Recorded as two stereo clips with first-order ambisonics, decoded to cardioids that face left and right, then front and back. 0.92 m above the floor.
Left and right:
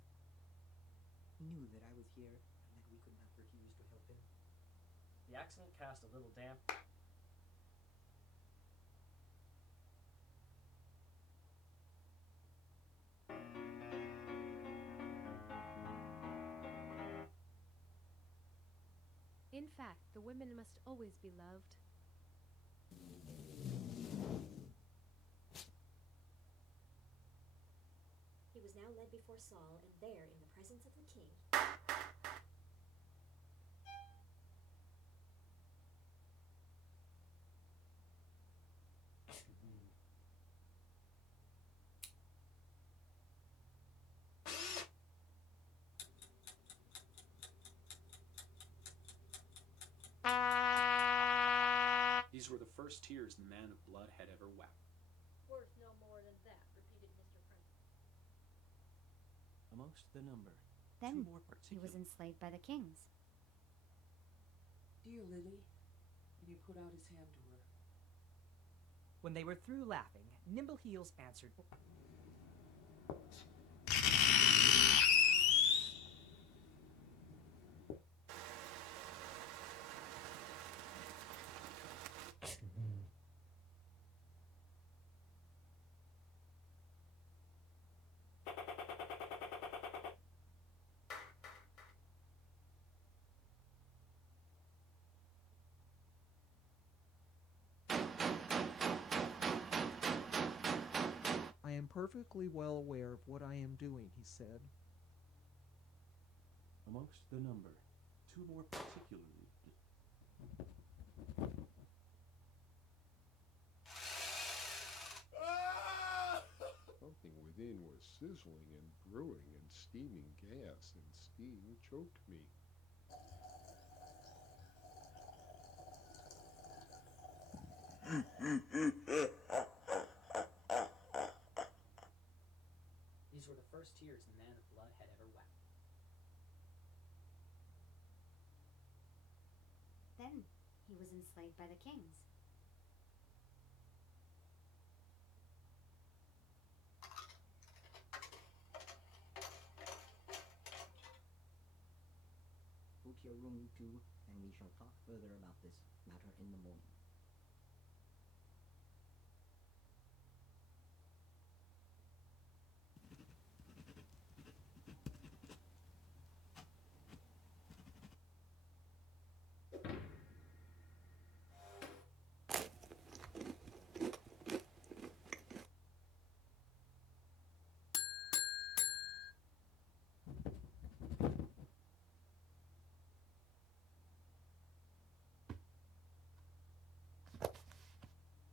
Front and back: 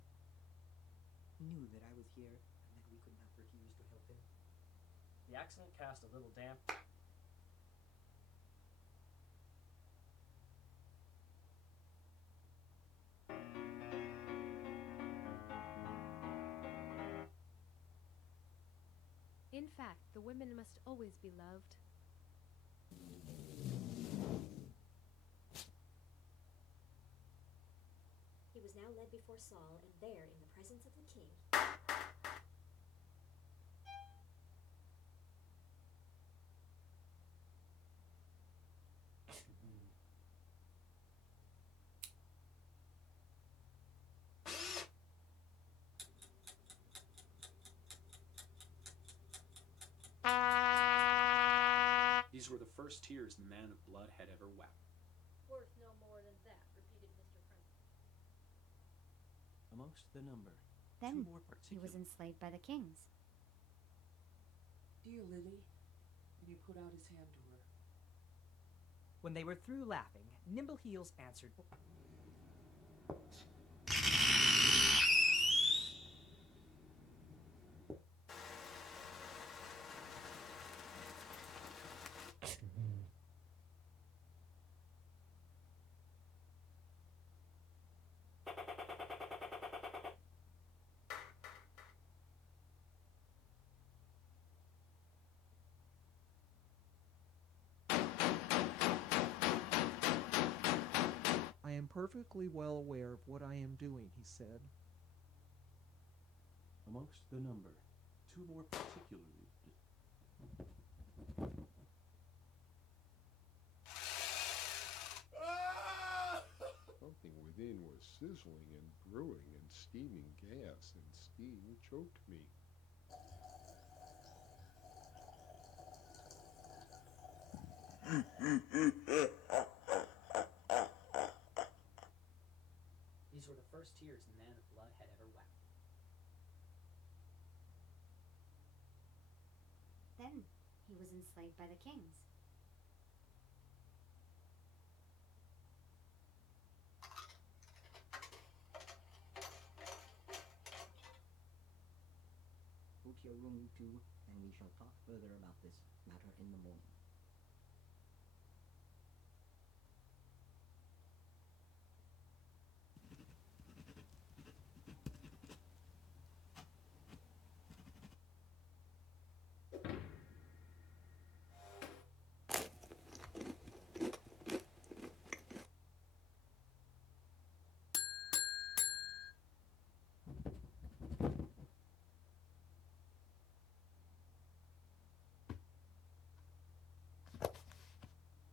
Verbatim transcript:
He knew that I was here, and that we could not refuse to help him. The accident cast a little damp... In fact, the women must always be loved. He was now led before Saul, and there, in the presence of the king... These were the first tears the man of blood had ever wept. Worth no more than that, repeated Mister Prince. Amongst the number, then more he was enslaved by the kings. Dear Lily, and he put out his hand to her. When they were through laughing, Nimbleheels answered... I am perfectly well aware of what I am doing, he said. Amongst the number, two more particularly... Something within was sizzling and brewing, and steaming gas and steam choked me. These were the first tears the man of blood had ever wept. Then he was enslaved by the kings. Go to your room, you two, and we shall talk further about this matter in the morning.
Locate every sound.
1.4 s a man speaking: 5° right, 1.0 m; by 4.3 s 55° left, 4.5 m
5.3 s a man speaking: 5° left, 2.5 m
6.7 s a clap: 105° left, 1.9 m
13.3 s a piano: 30° left, 1.8 m
19.5 s a woman speaking: 15° right, 0.6 m
22.9 s tape being pulled: 35° left, 0.6 m
28.5 s a woman speaking: 35° right, 3 m
31.5 s a clap: 50° right, 1.3 m
33.9 s a violin: 90° left, 2.5 m
39.3 s breathing: 120° left, 2 m
42.0 s scissors: 175° left, 1.4 m
44.5 s a drill: 70° left, 4.5 m
46.0 s ticking: 100° left, 4.5 m
50.2 s a trumpet: 35° left, 0.8 m
52.3 s a man speaking: 120° right, 1.8 m
55.5 s a woman speaking: 100° left, 4 m
59.7 s a man speaking: 75° right, 1.0 m
61.0 s a woman speaking: 130° right, 0.7 m
65.0 s a woman speaking: 160° left, 2.5 m
69.2 s a man speaking: 60° right, 0.7 m
71.7 s writing: 95° left, 2.5 m
78.3 s crushing: 70° right, 1.2 m
82.4 s breathing: 175° right, 0.7 m
88.5 s a gunshot: 90° left, 3 m
91.1 s a clap: 40° left, 3.5 m
97.9 s a gunshot: 20° right, 0.8 m
101.6 s a woman speaking: 125° left, 0.5 m
106.9 s a man speaking: 100° right, 1.1 m
108.7 s an explosion: 5° left, 0.8 m
110.2 s breathing: 90° left, 0.9 m
113.8 s sawing: 15° left, 1.9 m
115.3 s crying: 95° left, 4 m
117.0 s a man speaking: 30° left, 1.1 m
123.1 s boiling: 60° left, 6 m
127.5 s laughter: 15° left, 1.2 m
133.3 s a man speaking: 110° left, 4 m
140.2 s a woman speaking: 125° left, 2.5 m
147.0 s a dropped coin: 75° left, 3 m
153.0 s a man speaking: straight behind, 1.5 m
163.0 s writing: 50° left, 0.8 m
169.7 s breaking glass: 40° left, 3 m
172.5 s chewing: 95° right, 0.5 m
177.9 s a buzzer: 50° left, 0.7 m
180.3 s breathing: 70° left, 1.2 m
185.5 s a thud: 45° right, 0.7 m